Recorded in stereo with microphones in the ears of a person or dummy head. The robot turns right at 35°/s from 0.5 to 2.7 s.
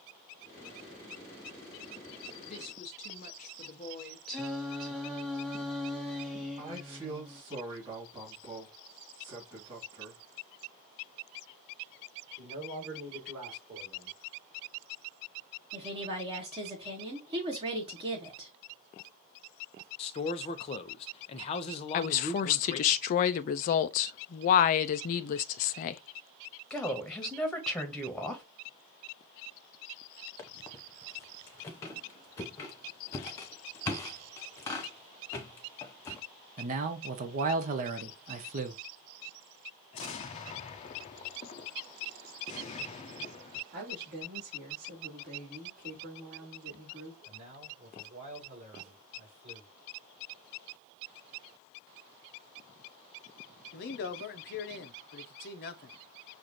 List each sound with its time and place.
2.5 s a woman speaking: 35° left (ahead or behind), 1.0 m; by 4.2 s 45° left (ahead or behind), 1.0 m
4.3 s singing: 5° left (ahead or behind), 0.6 m
6.6 s a man speaking: 30° right (ahead or behind), 2.5 m
12.4 s a man speaking: 35° right (ahead or behind), 2 m
15.7 s a woman speaking: 30° right (ahead or behind), 1.2 m
20.0 s a man speaking: 35° left (ahead or behind), 0.8 m
21.9 s a woman speaking: 50° left (ahead or behind), 0.5 m
26.7 s a woman speaking: 5° left (ahead or behind), 1.1 m
30.4 s a squeak: 15° left (ahead or behind), 0.7 m
36.6 s a man speaking: 45° right (ahead or behind), 0.7 m
39.9 s an explosion: 30° left (ahead or behind), 0.6 m
43.7 s a woman speaking: 55° right (ahead or behind), 2.5 m
47.2 s a man speaking: 50° right (ahead or behind), 3.5 m
53.7 s a man speaking: 55° left (ahead or behind), 0.8 m